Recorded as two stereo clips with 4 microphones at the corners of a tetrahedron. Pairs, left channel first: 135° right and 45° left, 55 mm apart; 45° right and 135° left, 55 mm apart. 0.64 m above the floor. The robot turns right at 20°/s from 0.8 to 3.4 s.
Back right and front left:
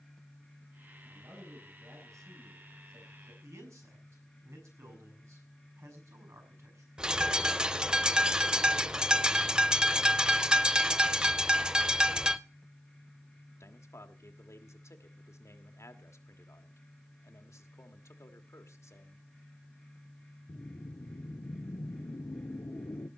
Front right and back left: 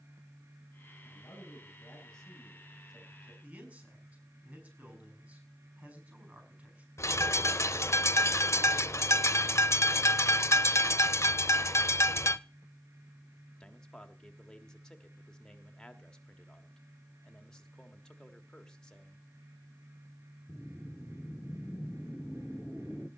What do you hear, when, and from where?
1.1 s a man speaking: 5° left, 9.5 m; by 3.3 s 50° left, 9.5 m
3.4 s a man speaking: 70° left, 6.5 m
7.0 s a bird: 25° right, 0.5 m
13.6 s a man speaking: 125° right, 1.6 m
20.5 s a whoosh: 140° right, 0.9 m